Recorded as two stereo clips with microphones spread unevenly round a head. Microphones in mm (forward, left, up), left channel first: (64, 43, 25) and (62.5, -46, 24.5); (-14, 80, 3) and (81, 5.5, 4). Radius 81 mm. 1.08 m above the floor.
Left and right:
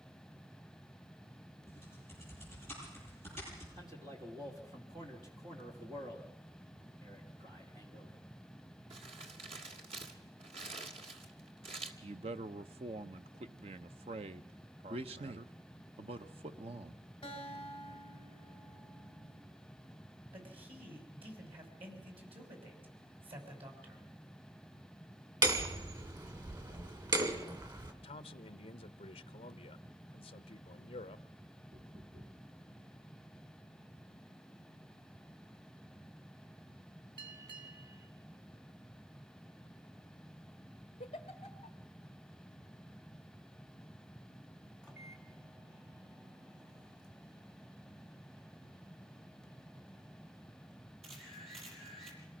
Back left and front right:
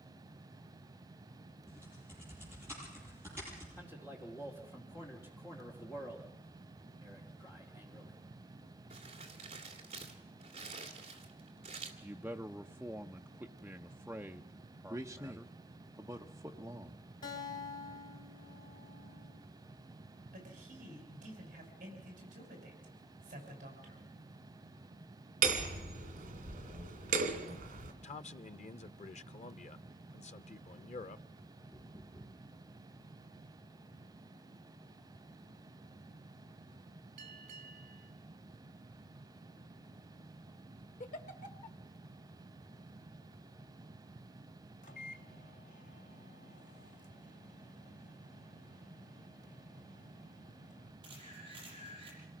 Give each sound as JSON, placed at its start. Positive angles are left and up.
{"t": 1.7, "sound": "typing on a keyboard", "azimuth_deg": -140, "distance_m": 9.5}
{"t": 3.8, "sound": "a man speaking", "azimuth_deg": -145, "distance_m": 3.0}
{"t": 8.9, "sound": "crumpling", "azimuth_deg": -90, "distance_m": 1.9}
{"t": 12.0, "sound": "a man speaking", "azimuth_deg": -120, "distance_m": 0.5}
{"t": 14.9, "sound": "a man speaking", "azimuth_deg": -115, "distance_m": 0.8}
{"t": 17.2, "sound": "a guitar", "azimuth_deg": 150, "distance_m": 4.5}
{"t": 20.3, "sound": "a man speaking", "azimuth_deg": -80, "distance_m": 6.0}
{"t": 25.4, "sound": "hammering", "azimuth_deg": -50, "distance_m": 2.5}
{"t": 28.0, "sound": "a man speaking", "azimuth_deg": 110, "distance_m": 0.7}
{"t": 31.7, "sound": "knocking", "azimuth_deg": -135, "distance_m": 2.0}
{"t": 37.2, "sound": "a bell", "azimuth_deg": -65, "distance_m": 2.5}
{"t": 41.0, "sound": "a giggle", "azimuth_deg": 130, "distance_m": 1.3}
{"t": 44.8, "sound": "a microwave", "azimuth_deg": -175, "distance_m": 0.7}
{"t": 51.0, "sound": "a camera shutter", "azimuth_deg": -105, "distance_m": 6.5}